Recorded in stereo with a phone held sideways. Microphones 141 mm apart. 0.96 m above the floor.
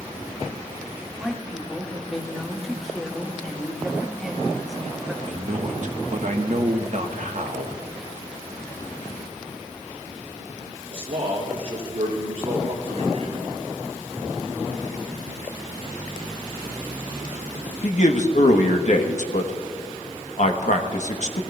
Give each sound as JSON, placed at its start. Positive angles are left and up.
{"t": 1.2, "sound": "a woman speaking", "side_deg": 0, "distance_m": 1.6}
{"t": 5.2, "sound": "a man speaking", "side_deg": -60, "distance_m": 1.1}
{"t": 10.9, "sound": "a man speaking", "side_deg": -50, "distance_m": 3.0}
{"t": 17.8, "sound": "a man speaking", "side_deg": 60, "distance_m": 1.0}